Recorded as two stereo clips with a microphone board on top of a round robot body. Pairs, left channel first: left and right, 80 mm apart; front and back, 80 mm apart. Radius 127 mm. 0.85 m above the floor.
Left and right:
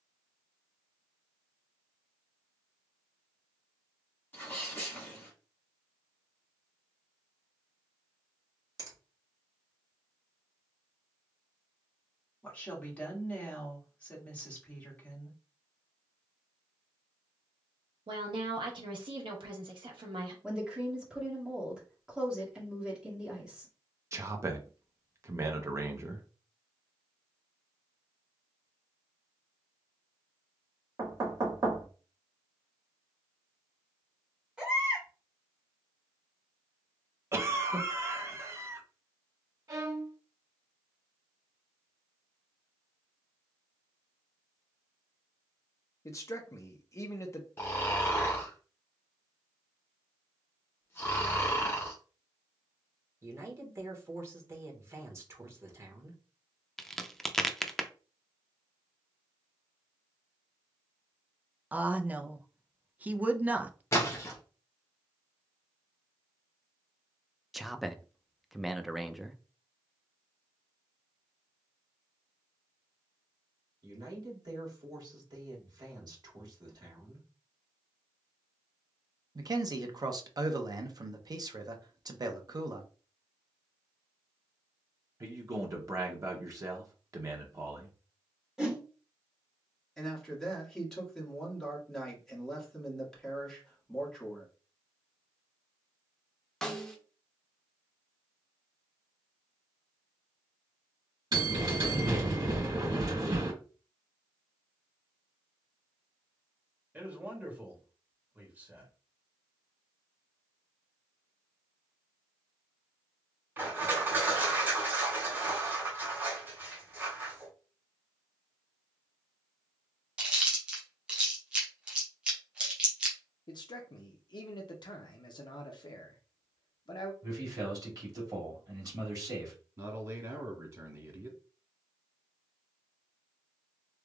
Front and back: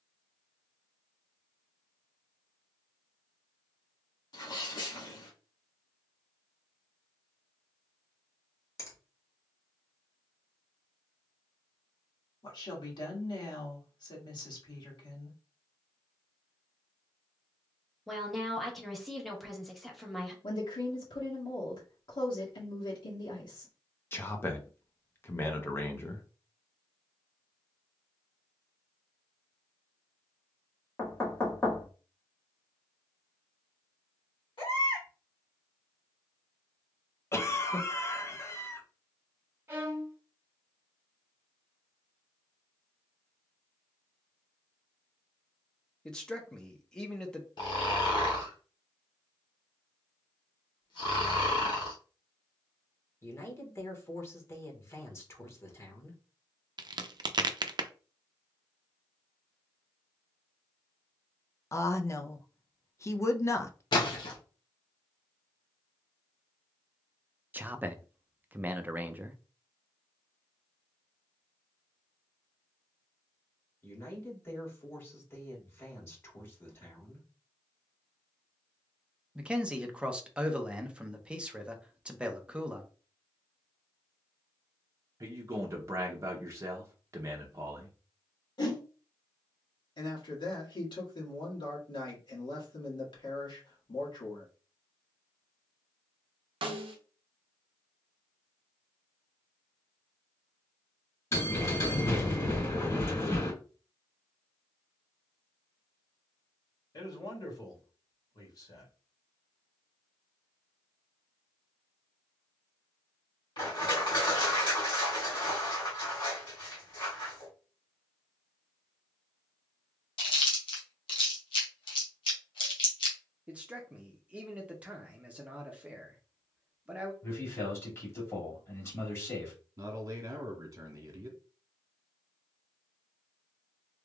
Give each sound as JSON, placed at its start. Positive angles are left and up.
{"t": 4.3, "sound": "a sneeze", "azimuth_deg": 25, "distance_m": 2.0}
{"t": 8.8, "sound": "a finger snap", "azimuth_deg": -50, "distance_m": 1.7}
{"t": 12.4, "sound": "a woman speaking", "azimuth_deg": 15, "distance_m": 1.7}
{"t": 18.1, "sound": "a woman speaking", "azimuth_deg": -90, "distance_m": 1.3}
{"t": 20.4, "sound": "a woman speaking", "azimuth_deg": -10, "distance_m": 1.8}
{"t": 24.1, "sound": "a man speaking", "azimuth_deg": -50, "distance_m": 0.9}
{"t": 31.0, "sound": "knocking", "azimuth_deg": -55, "distance_m": 1.9}
{"t": 34.6, "sound": "a baby crying", "azimuth_deg": -10, "distance_m": 2.0}
{"t": 37.3, "sound": "a cough", "azimuth_deg": -45, "distance_m": 1.0}
{"t": 39.7, "sound": "a violin", "azimuth_deg": -130, "distance_m": 1.4}
{"t": 46.0, "sound": "a man speaking", "azimuth_deg": 75, "distance_m": 0.7}
{"t": 47.6, "sound": "snoring", "azimuth_deg": 25, "distance_m": 0.7}
{"t": 53.2, "sound": "a man speaking", "azimuth_deg": -45, "distance_m": 1.5}
{"t": 56.8, "sound": "a crack", "azimuth_deg": 175, "distance_m": 0.5}
{"t": 61.7, "sound": "a woman speaking", "azimuth_deg": -30, "distance_m": 0.6}
{"t": 63.9, "sound": "a splash", "azimuth_deg": 30, "distance_m": 0.8}
{"t": 67.5, "sound": "a man speaking", "azimuth_deg": -175, "distance_m": 0.6}
{"t": 73.8, "sound": "a man speaking", "azimuth_deg": -55, "distance_m": 2.0}
{"t": 79.3, "sound": "a man speaking", "azimuth_deg": -105, "distance_m": 0.8}
{"t": 85.2, "sound": "a man speaking", "azimuth_deg": -130, "distance_m": 0.9}
{"t": 88.6, "sound": "a whoosh", "azimuth_deg": -10, "distance_m": 2.0}
{"t": 90.0, "sound": "a man speaking", "azimuth_deg": 5, "distance_m": 1.8}
{"t": 96.6, "sound": "a snare drum", "azimuth_deg": 175, "distance_m": 0.5}
{"t": 101.3, "sound": "a bell", "azimuth_deg": -50, "distance_m": 2.5}
{"t": 106.9, "sound": "a man speaking", "azimuth_deg": -25, "distance_m": 2.0}
{"t": 113.6, "sound": "crushing", "azimuth_deg": -25, "distance_m": 2.5}
{"t": 120.2, "sound": "chewing", "azimuth_deg": -10, "distance_m": 0.9}
{"t": 123.5, "sound": "a man speaking", "azimuth_deg": 105, "distance_m": 0.6}
{"t": 127.2, "sound": "a man speaking", "azimuth_deg": -55, "distance_m": 2.5}
{"t": 129.8, "sound": "a man speaking", "azimuth_deg": -135, "distance_m": 1.7}